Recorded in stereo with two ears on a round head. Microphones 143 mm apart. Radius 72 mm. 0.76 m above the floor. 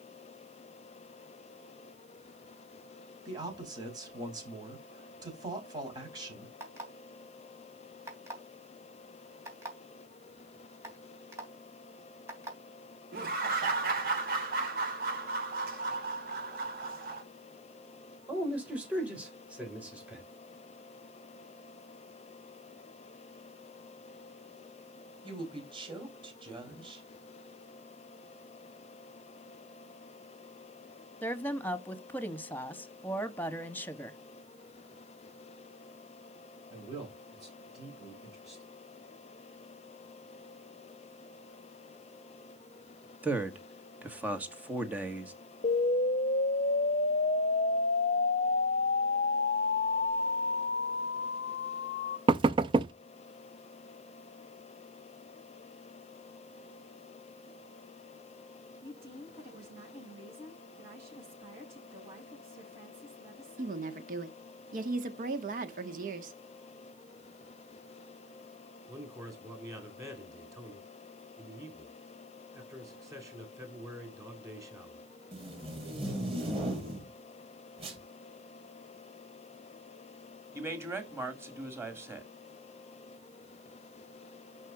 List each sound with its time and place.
3.2 s a man speaking: 25° right (ahead or behind), 4 m
6.6 s an alarm clock: 15° right (ahead or behind), 3 m
13.1 s laughter: 60° right (ahead or behind), 3.5 m
18.3 s a man speaking: 10° right (ahead or behind), 3.5 m
25.2 s a woman speaking: 35° right (ahead or behind), 4.5 m
31.2 s a woman speaking: 15° left (ahead or behind), 1.0 m
36.7 s a man speaking: 25° right (ahead or behind), 4.5 m
43.2 s a man speaking: 10° right (ahead or behind), 1.3 m
45.6 s an explosion: 60° left (ahead or behind), 0.6 m
52.3 s knocking: 30° right (ahead or behind), 0.5 m
58.8 s a woman speaking: 15° right (ahead or behind), 5 m
63.6 s a woman speaking: 55° right (ahead or behind), 1.4 m
68.9 s a man speaking: 20° right (ahead or behind), 3.5 m
75.3 s tape being pulled: 35° right (ahead or behind), 5.5 m
80.5 s a man speaking: 15° right (ahead or behind), 2 m